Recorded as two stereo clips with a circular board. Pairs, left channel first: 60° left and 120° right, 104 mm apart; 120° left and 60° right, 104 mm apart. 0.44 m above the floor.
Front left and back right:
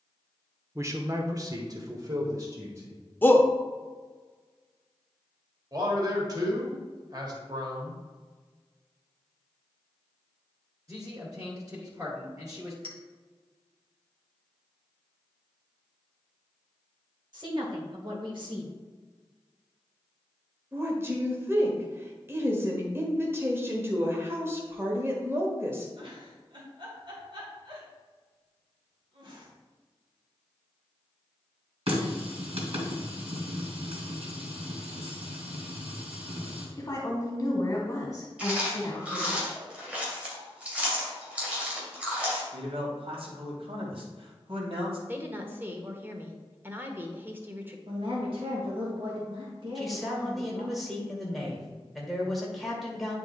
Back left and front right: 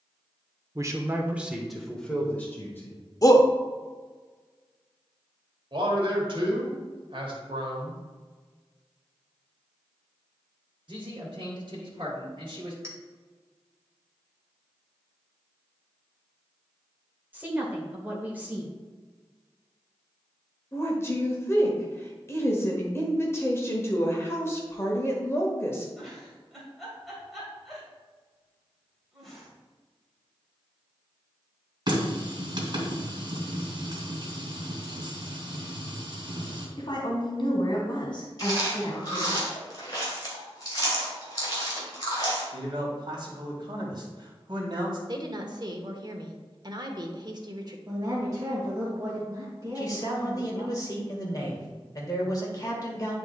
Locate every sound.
0.8 s a man speaking: 85° right, 0.9 m; by 3.0 s 175° right, 1.6 m
3.2 s a shout: 115° left, 0.8 m
5.7 s a man speaking: 80° right, 1.8 m
10.9 s a man speaking: 75° right, 2 m
12.8 s a clink: 120° right, 1.3 m
17.3 s a woman speaking: 130° right, 1.8 m
20.7 s a woman speaking: straight behind, 1.3 m
26.0 s a giggle: 150° right, 2.5 m
31.9 s a running tap: 100° right, 2.5 m
36.8 s a woman speaking: 110° left, 1.3 m
38.4 s chewing: 160° left, 2.5 m
42.5 s a man speaking: 100° right, 2 m
45.1 s a woman speaking: 60° right, 1.1 m
47.9 s a woman speaking: 110° right, 2 m
49.8 s a man speaking: 150° left, 1.8 m